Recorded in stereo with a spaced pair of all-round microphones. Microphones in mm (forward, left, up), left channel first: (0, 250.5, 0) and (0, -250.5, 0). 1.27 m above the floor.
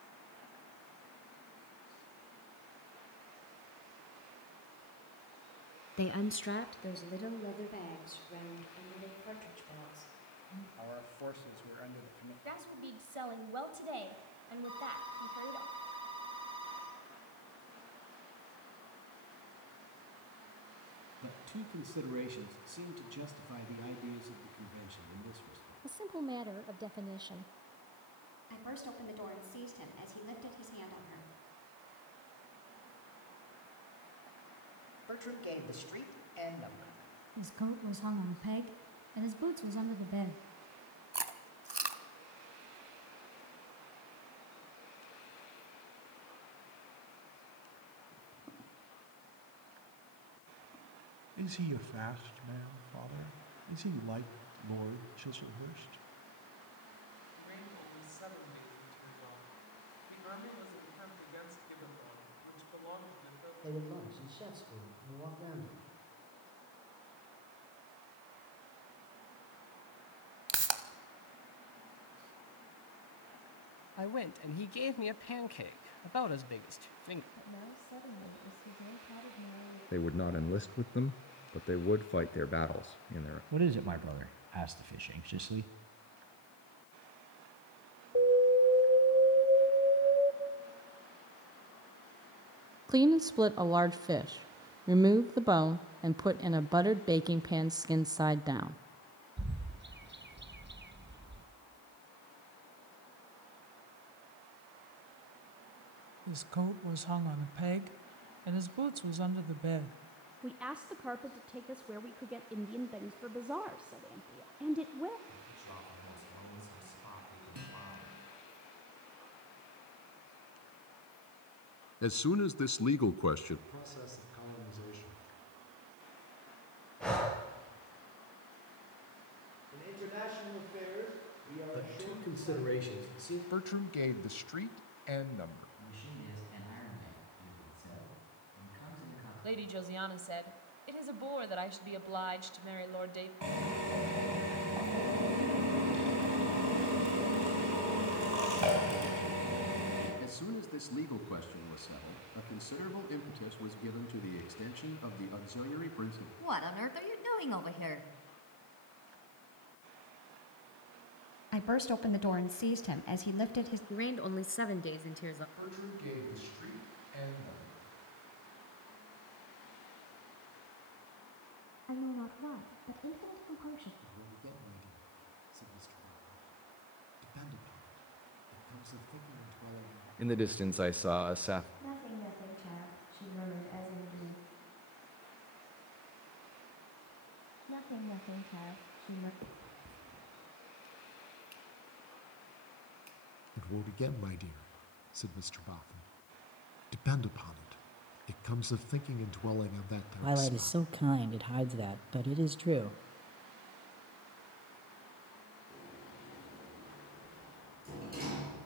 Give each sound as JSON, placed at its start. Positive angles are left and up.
{"t": 6.0, "sound": "a woman speaking", "side_deg": 35, "distance_m": 0.6}
{"t": 10.8, "sound": "a man speaking", "side_deg": 65, "distance_m": 2.0}
{"t": 12.4, "sound": "a woman speaking", "side_deg": -80, "distance_m": 2.5}
{"t": 14.6, "sound": "a phone ringing", "side_deg": -10, "distance_m": 6.0}
{"t": 21.2, "sound": "a man speaking", "side_deg": -40, "distance_m": 2.0}
{"t": 25.8, "sound": "a woman speaking", "side_deg": -10, "distance_m": 0.9}
{"t": 28.5, "sound": "a woman speaking", "side_deg": 45, "distance_m": 4.5}
{"t": 35.1, "sound": "a man speaking", "side_deg": 85, "distance_m": 3.5}
{"t": 37.4, "sound": "a woman speaking", "side_deg": -45, "distance_m": 1.1}
{"t": 41.1, "sound": "chewing", "side_deg": -55, "distance_m": 1.3}
{"t": 48.1, "sound": "footsteps", "side_deg": -10, "distance_m": 3.0}
{"t": 51.4, "sound": "a man speaking", "side_deg": -55, "distance_m": 1.2}
{"t": 57.4, "sound": "a woman speaking", "side_deg": 75, "distance_m": 4.0}
{"t": 63.6, "sound": "a man speaking", "side_deg": -10, "distance_m": 5.5}
{"t": 70.5, "sound": "a pop", "side_deg": -60, "distance_m": 1.3}
{"t": 74.0, "sound": "a man speaking", "side_deg": 50, "distance_m": 0.6}
{"t": 77.3, "sound": "a woman speaking", "side_deg": 65, "distance_m": 2.0}
{"t": 79.9, "sound": "a man speaking", "side_deg": 25, "distance_m": 0.6}
{"t": 83.5, "sound": "a man speaking", "side_deg": -55, "distance_m": 0.7}
{"t": 88.2, "sound": "an alarm", "side_deg": 70, "distance_m": 4.0}
{"t": 92.9, "sound": "a woman speaking", "side_deg": -10, "distance_m": 0.5}
{"t": 99.4, "sound": "a bird", "side_deg": -20, "distance_m": 0.9}
{"t": 106.3, "sound": "a woman speaking", "side_deg": -70, "distance_m": 0.9}
{"t": 110.4, "sound": "a woman speaking", "side_deg": 0, "distance_m": 1.0}
{"t": 115.3, "sound": "a man speaking", "side_deg": 45, "distance_m": 7.0}
{"t": 117.5, "sound": "a guitar", "side_deg": -55, "distance_m": 6.5}
{"t": 122.0, "sound": "a man speaking", "side_deg": 35, "distance_m": 0.7}
{"t": 123.7, "sound": "a man speaking", "side_deg": 35, "distance_m": 3.5}
{"t": 127.0, "sound": "breathing", "side_deg": 0, "distance_m": 5.5}
{"t": 129.7, "sound": "a man speaking", "side_deg": -15, "distance_m": 5.5}
{"t": 131.7, "sound": "a man speaking", "side_deg": 25, "distance_m": 5.5}
{"t": 133.5, "sound": "a man speaking", "side_deg": 75, "distance_m": 1.0}
{"t": 135.8, "sound": "a man speaking", "side_deg": 35, "distance_m": 7.5}
{"t": 139.4, "sound": "a woman speaking", "side_deg": -70, "distance_m": 1.6}
{"t": 143.4, "sound": "a drill", "side_deg": -55, "distance_m": 7.5}
{"t": 150.2, "sound": "a man speaking", "side_deg": 40, "distance_m": 2.0}
{"t": 156.4, "sound": "a woman speaking", "side_deg": 40, "distance_m": 2.0}
{"t": 161.5, "sound": "a woman speaking", "side_deg": 55, "distance_m": 1.0}
{"t": 163.9, "sound": "a woman speaking", "side_deg": 25, "distance_m": 1.1}
{"t": 165.6, "sound": "a man speaking", "side_deg": -55, "distance_m": 6.5}
{"t": 171.9, "sound": "a woman speaking", "side_deg": 35, "distance_m": 1.7}
{"t": 174.0, "sound": "a man speaking", "side_deg": -35, "distance_m": 2.5}
{"t": 180.2, "sound": "a man speaking", "side_deg": -5, "distance_m": 0.9}
{"t": 181.8, "sound": "a woman speaking", "side_deg": 5, "distance_m": 9.5}
{"t": 187.7, "sound": "a woman speaking", "side_deg": 50, "distance_m": 1.4}
{"t": 189.4, "sound": "a finger snap", "side_deg": -35, "distance_m": 2.5}
{"t": 193.6, "sound": "a man speaking", "side_deg": 35, "distance_m": 0.7}
{"t": 200.2, "sound": "a man speaking", "side_deg": -10, "distance_m": 0.6}
{"t": 205.7, "sound": "a sliding door", "side_deg": -20, "distance_m": 8.5}